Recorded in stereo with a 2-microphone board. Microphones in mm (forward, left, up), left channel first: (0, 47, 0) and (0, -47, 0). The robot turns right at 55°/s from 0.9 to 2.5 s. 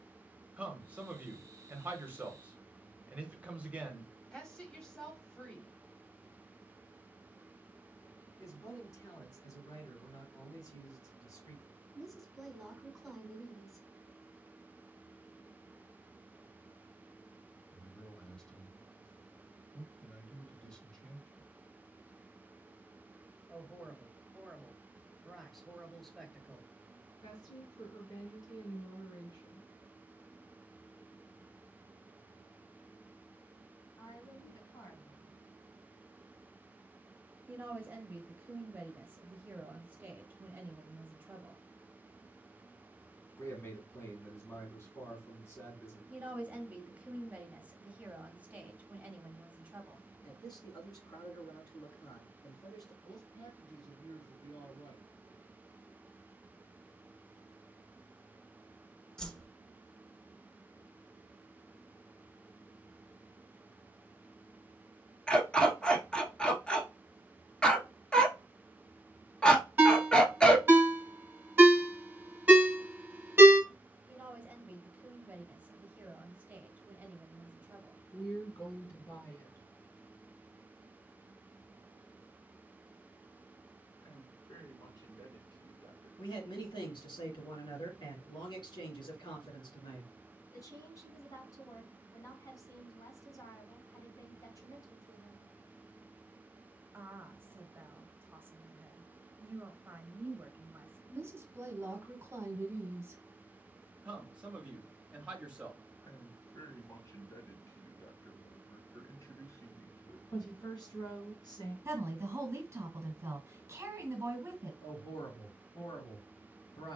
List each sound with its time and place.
0.6 s a man speaking: 15° right (ahead or behind), 1.2 m; by 4.1 s 20° right (ahead or behind), 1.2 m
4.3 s a woman speaking: 10° left (ahead or behind), 1.8 m
8.4 s a man speaking: 40° left (ahead or behind), 3 m
11.9 s a woman speaking: centre (ahead or behind), 1.6 m
17.7 s a man speaking: 10° left (ahead or behind), 1.6 m
23.5 s a man speaking: centre (ahead or behind), 1.4 m
27.2 s a woman speaking: 55° left (ahead or behind), 1.9 m
34.0 s a woman speaking: 50° left (ahead or behind), 2 m
37.5 s a woman speaking: 20° right (ahead or behind), 1.2 m
43.4 s a man speaking: 30° left (ahead or behind), 2 m
46.1 s a woman speaking: 20° right (ahead or behind), 1.3 m
50.2 s a man speaking: 55° left (ahead or behind), 2.5 m
53.0 s a man speaking: 45° left (ahead or behind), 2.5 m
59.2 s a whoosh: 10° left (ahead or behind), 1.2 m
65.3 s a dog barking: 10° left (ahead or behind), 1.0 m
69.8 s a ringtone: 20° right (ahead or behind), 1.2 m
74.1 s a woman speaking: 20° right (ahead or behind), 1.2 m
78.1 s a woman speaking: 50° left (ahead or behind), 3 m
84.0 s a man speaking: 60° left (ahead or behind), 3 m
86.2 s a man speaking: 65° left (ahead or behind), 2.5 m
90.5 s a woman speaking: 40° left (ahead or behind), 3 m
96.9 s a woman speaking: 25° right (ahead or behind), 1.0 m
101.1 s a woman speaking: 30° right (ahead or behind), 1.2 m
104.0 s a man speaking: 15° right (ahead or behind), 1.1 m
106.0 s a man speaking: 35° left (ahead or behind), 1.5 m
110.3 s a woman speaking: 55° left (ahead or behind), 2.5 m
111.8 s a woman speaking: 35° right (ahead or behind), 1.8 m
114.8 s a man speaking: 60° left (ahead or behind), 2.5 m